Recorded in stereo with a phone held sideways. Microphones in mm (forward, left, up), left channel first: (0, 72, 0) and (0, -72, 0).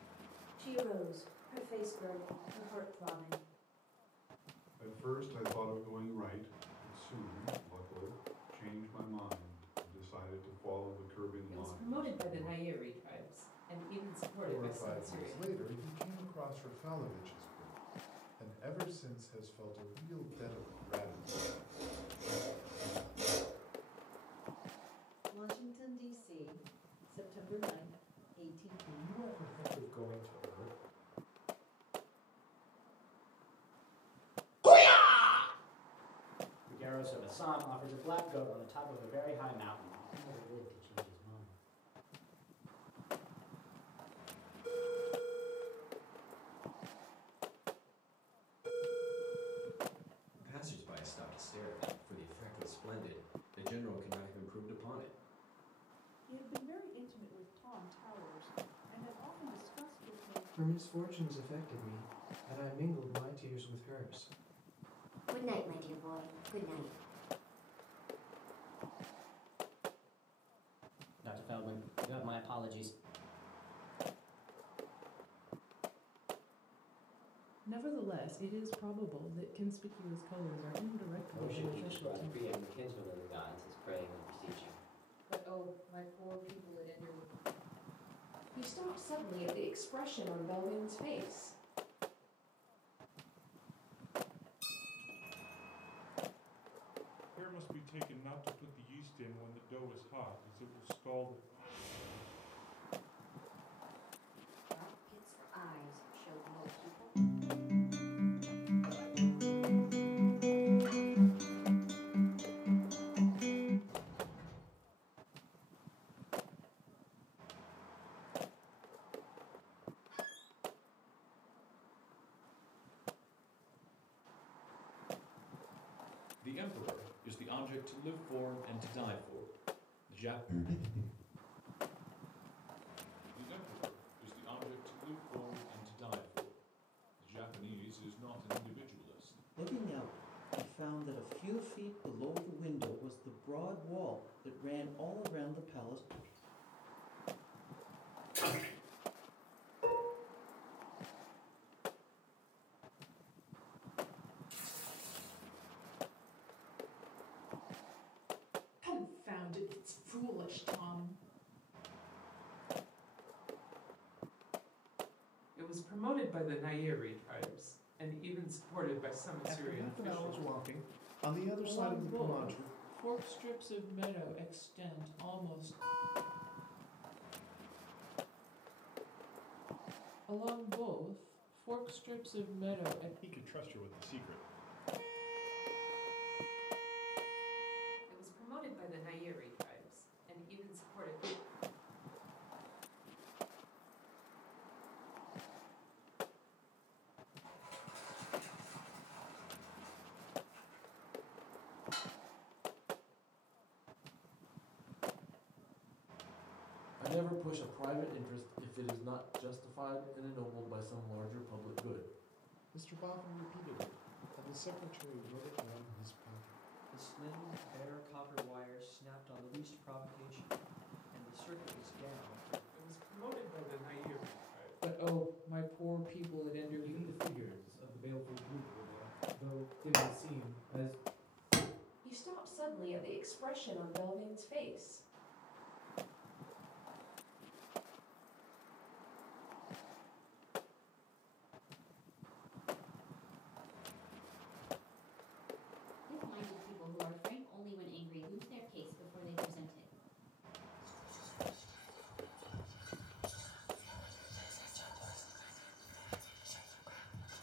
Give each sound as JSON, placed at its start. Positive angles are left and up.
{"t": 0.6, "sound": "a woman speaking", "side_deg": 5, "distance_m": 2.0}
{"t": 4.8, "sound": "a man speaking", "side_deg": 5, "distance_m": 1.8}
{"t": 11.5, "sound": "a woman speaking", "side_deg": -70, "distance_m": 0.8}
{"t": 14.4, "sound": "a man speaking", "side_deg": 5, "distance_m": 1.2}
{"t": 20.3, "sound": "sawing", "side_deg": -50, "distance_m": 0.8}
{"t": 25.3, "sound": "a woman speaking", "side_deg": 40, "distance_m": 1.5}
{"t": 28.9, "sound": "a man speaking", "side_deg": 40, "distance_m": 1.1}
{"t": 34.6, "sound": "a shout", "side_deg": 30, "distance_m": 0.6}
{"t": 36.7, "sound": "a man speaking", "side_deg": 20, "distance_m": 1.2}
{"t": 40.2, "sound": "a man speaking", "side_deg": 65, "distance_m": 1.7}
{"t": 44.6, "sound": "a phone ringing", "side_deg": 55, "distance_m": 1.9}
{"t": 50.4, "sound": "a man speaking", "side_deg": 20, "distance_m": 1.3}
{"t": 56.3, "sound": "a woman speaking", "side_deg": 25, "distance_m": 0.6}
{"t": 60.6, "sound": "a man speaking", "side_deg": -40, "distance_m": 1.1}
{"t": 65.3, "sound": "a woman speaking", "side_deg": -15, "distance_m": 0.9}
{"t": 71.2, "sound": "a man speaking", "side_deg": -35, "distance_m": 0.6}
{"t": 77.7, "sound": "a woman speaking", "side_deg": -15, "distance_m": 0.7}
{"t": 81.3, "sound": "a man speaking", "side_deg": 50, "distance_m": 1.5}
{"t": 85.3, "sound": "a woman speaking", "side_deg": 45, "distance_m": 1.5}
{"t": 88.5, "sound": "a woman speaking", "side_deg": 35, "distance_m": 1.7}
{"t": 94.6, "sound": "a bell", "side_deg": 55, "distance_m": 0.8}
{"t": 97.4, "sound": "a man speaking", "side_deg": 60, "distance_m": 0.6}
{"t": 101.5, "sound": "a whoosh", "side_deg": 55, "distance_m": 0.8}
{"t": 104.7, "sound": "a woman speaking", "side_deg": 25, "distance_m": 1.7}
{"t": 107.2, "sound": "a guitar", "side_deg": 5, "distance_m": 0.7}
{"t": 113.9, "sound": "a sliding door", "side_deg": 20, "distance_m": 0.9}
{"t": 120.1, "sound": "a squeak", "side_deg": 30, "distance_m": 1.5}
{"t": 126.4, "sound": "a man speaking", "side_deg": 80, "distance_m": 0.7}
{"t": 130.5, "sound": "breathing", "side_deg": 65, "distance_m": 0.8}
{"t": 133.3, "sound": "a man speaking", "side_deg": -40, "distance_m": 0.8}
{"t": 139.6, "sound": "a woman speaking", "side_deg": 60, "distance_m": 0.8}
{"t": 146.1, "sound": "a splash", "side_deg": 15, "distance_m": 1.6}
{"t": 149.8, "sound": "dishes clattering", "side_deg": -55, "distance_m": 1.1}
{"t": 154.5, "sound": "tearing paper", "side_deg": -35, "distance_m": 0.7}
{"t": 158.8, "sound": "a woman speaking", "side_deg": -75, "distance_m": 1.1}
{"t": 165.6, "sound": "a woman speaking", "side_deg": -5, "distance_m": 1.2}
{"t": 169.5, "sound": "a man speaking", "side_deg": 70, "distance_m": 0.6}
{"t": 171.6, "sound": "a woman speaking", "side_deg": 55, "distance_m": 0.7}
{"t": 175.8, "sound": "a guitar", "side_deg": -30, "distance_m": 1.2}
{"t": 180.3, "sound": "a woman speaking", "side_deg": -40, "distance_m": 0.5}
{"t": 183.2, "sound": "a man speaking", "side_deg": 60, "distance_m": 0.6}
{"t": 184.9, "sound": "a violin", "side_deg": -20, "distance_m": 0.5}
{"t": 188.1, "sound": "a woman speaking", "side_deg": 5, "distance_m": 1.5}
{"t": 191.2, "sound": "a snare drum", "side_deg": 30, "distance_m": 1.1}
{"t": 197.4, "sound": "crushing", "side_deg": 45, "distance_m": 1.1}
{"t": 201.9, "sound": "dishes clattering", "side_deg": 5, "distance_m": 1.5}
{"t": 207.0, "sound": "a man speaking", "side_deg": -30, "distance_m": 0.8}
{"t": 212.7, "sound": "a man speaking", "side_deg": 70, "distance_m": 0.5}
{"t": 216.9, "sound": "a man speaking", "side_deg": 0, "distance_m": 1.2}
{"t": 222.7, "sound": "a woman speaking", "side_deg": 10, "distance_m": 1.8}
{"t": 224.8, "sound": "a woman speaking", "side_deg": 65, "distance_m": 0.7}
{"t": 226.8, "sound": "a man speaking", "side_deg": -55, "distance_m": 0.9}
{"t": 229.9, "sound": "hammering", "side_deg": -75, "distance_m": 0.5}
{"t": 232.0, "sound": "a woman speaking", "side_deg": 45, "distance_m": 1.8}
{"t": 244.6, "sound": "ticking", "side_deg": -10, "distance_m": 0.8}
{"t": 246.1, "sound": "a woman speaking", "side_deg": 40, "distance_m": 1.4}
{"t": 250.8, "sound": "whispering", "side_deg": 30, "distance_m": 0.7}